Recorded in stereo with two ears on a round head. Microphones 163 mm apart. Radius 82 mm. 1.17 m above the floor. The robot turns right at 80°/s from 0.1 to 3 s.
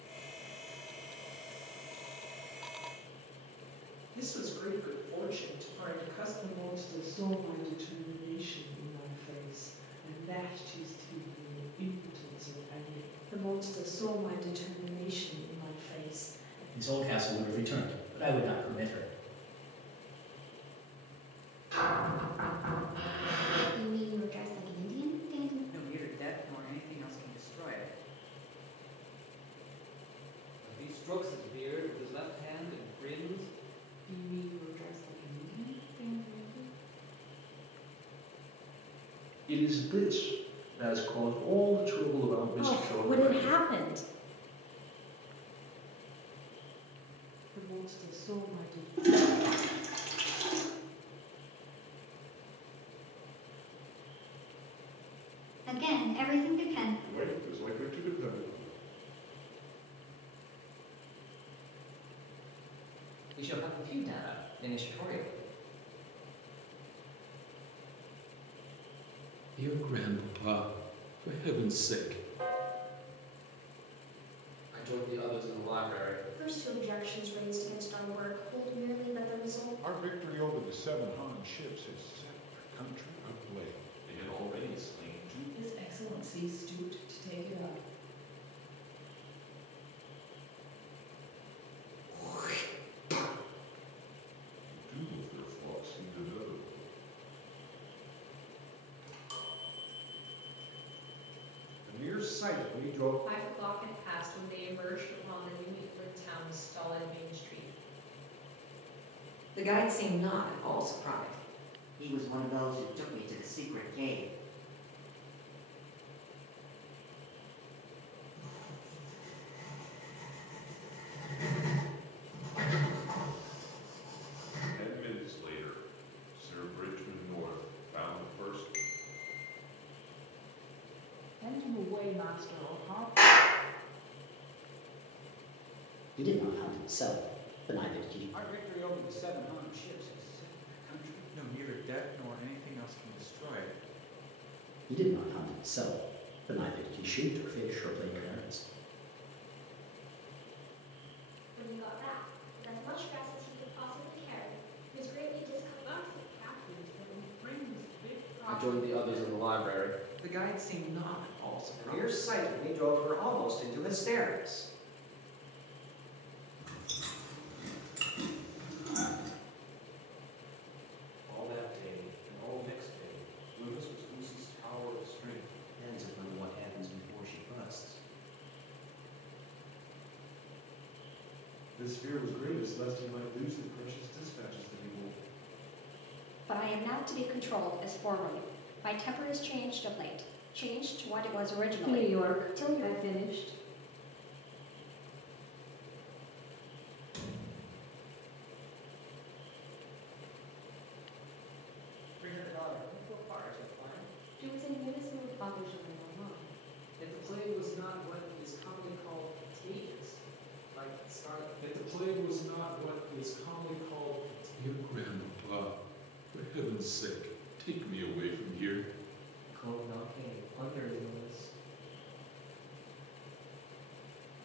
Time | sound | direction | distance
4.2 | a woman speaking | 55° right (ahead or behind) | 1.7 m
6.4 | a woman speaking | 15° right (ahead or behind) | 1.4 m
13.3 | a woman speaking | centre (ahead or behind) | 1.3 m
16.7 | a man speaking | 15° right (ahead or behind) | 1.7 m
21.7 | a cupboard door | 65° right (ahead or behind) | 1.5 m
23.7 | a woman speaking | 25° right (ahead or behind) | 1.1 m
25.7 | a man speaking | 15° left (ahead or behind) | 0.8 m
30.6 | a man speaking | 15° left (ahead or behind) | 1.7 m
34.1 | a woman speaking | 15° left (ahead or behind) | 0.7 m
39.5 | a man speaking | 15° right (ahead or behind) | 1.0 m
42.6 | a woman speaking | 35° left (ahead or behind) | 0.5 m
47.5 | a woman speaking | 45° right (ahead or behind) | 0.8 m
49.0 | a toilet flushing | 35° right (ahead or behind) | 0.6 m
55.7 | a woman speaking | centre (ahead or behind) | 1.6 m
57.0 | a man speaking | 50° right (ahead or behind) | 1.1 m
63.4 | a man speaking | 25° right (ahead or behind) | 1.1 m
69.6 | a man speaking | 50° right (ahead or behind) | 0.6 m
72.4 | a piano | 25° right (ahead or behind) | 0.6 m
74.7 | a man speaking | 70° right (ahead or behind) | 1.5 m
76.4 | a woman speaking | 70° right (ahead or behind) | 1.2 m
79.8 | a man speaking | 25° right (ahead or behind) | 0.6 m
84.1 | a man speaking | 5° right (ahead or behind) | 1.9 m
85.6 | a woman speaking | 60° right (ahead or behind) | 1.3 m
92.1 | throat clearing | 50° left (ahead or behind) | 0.6 m
94.7 | a man speaking | 85° right | 1.6 m
99.0 | a chime | 30° right (ahead or behind) | 0.8 m
101.9 | a man speaking | 65° right (ahead or behind) | 0.6 m
103.2 | a woman speaking | 50° right (ahead or behind) | 1.8 m
109.5 | a woman speaking | 30° left (ahead or behind) | 0.8 m
112.0 | a man speaking | 55° right (ahead or behind) | 1.3 m
118.4 | writing | 20° left (ahead or behind) | 1.3 m
124.8 | a man speaking | 40° left (ahead or behind) | 0.8 m
128.7 | a bell | 60° left (ahead or behind) | 0.5 m
131.4 | a woman speaking | 25° right (ahead or behind) | 0.8 m
133.2 | a clap | 10° left (ahead or behind) | 1.2 m
136.2 | a man speaking | 25° left (ahead or behind) | 0.8 m
138.3 | a man speaking | 20° left (ahead or behind) | 0.7 m
141.3 | a man speaking | 25° right (ahead or behind) | 0.6 m
144.9 | a man speaking | 70° right (ahead or behind) | 0.9 m
151.6 | a woman speaking | 55° right (ahead or behind) | 1.7 m
155.8 | a woman speaking | 25° left (ahead or behind) | 1.1 m
158.5 | a man speaking | 30° right (ahead or behind) | 1.9 m
160.2 | a woman speaking | 65° right (ahead or behind) | 0.8 m
161.8 | a man speaking | 5° left (ahead or behind) | 1.6 m
166.6 | chewing | 65° right (ahead or behind) | 1.5 m
171.3 | a man speaking | 55° right (ahead or behind) | 1.5 m
175.8 | a man speaking | 55° right (ahead or behind) | 1.1 m
181.8 | a man speaking | 15° left (ahead or behind) | 1.6 m
186.5 | a woman speaking | 30° left (ahead or behind) | 0.7 m
191.8 | a woman speaking | 25° left (ahead or behind) | 0.5 m
197.1 | a thud | 45° right (ahead or behind) | 1.7 m
202.2 | a man speaking | 35° right (ahead or behind) | 1.1 m
204.4 | a woman speaking | 5° left (ahead or behind) | 1.0 m
207.0 | a man speaking | 10° left (ahead or behind) | 1.2 m
211.6 | a man speaking | 45° right (ahead or behind) | 0.8 m
214.6 | a man speaking | 60° right (ahead or behind) | 0.8 m
219.5 | a man speaking | 20° right (ahead or behind) | 1.9 m